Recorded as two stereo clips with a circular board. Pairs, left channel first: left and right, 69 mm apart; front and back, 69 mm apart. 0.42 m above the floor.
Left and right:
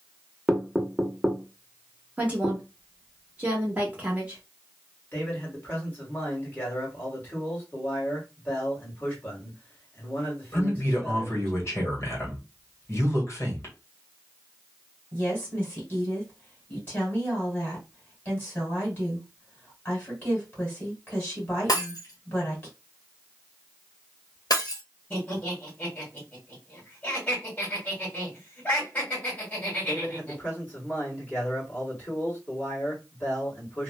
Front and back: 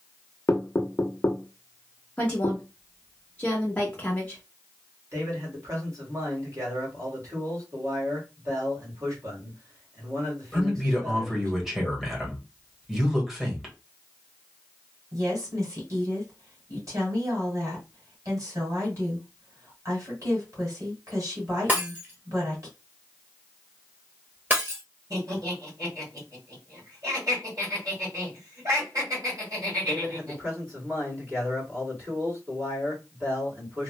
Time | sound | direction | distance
0.5 | knocking | 20° right | 0.7 m
2.2 | a woman speaking | 55° right | 0.8 m
5.1 | a man speaking | 150° left | 1.6 m
10.5 | a man speaking | 100° left | 1.3 m
15.1 | a woman speaking | 150° left | 2.0 m
21.7 | breaking glass | 115° left | 1.3 m
25.1 | laughter | 155° left | 1.9 m
29.9 | a man speaking | 150° left | 1.9 m